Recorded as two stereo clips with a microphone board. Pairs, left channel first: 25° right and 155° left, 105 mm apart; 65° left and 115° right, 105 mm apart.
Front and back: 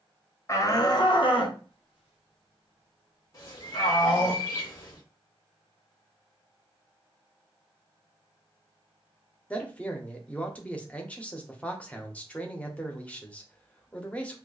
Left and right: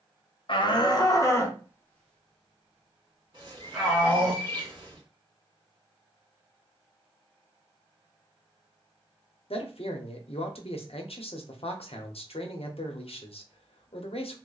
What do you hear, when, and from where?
0.5 s a shout: 35° left, 0.9 m; by 4.3 s 35° right, 2 m
3.3 s a bird: 70° right, 2.0 m
9.5 s a man speaking: 55° left, 0.8 m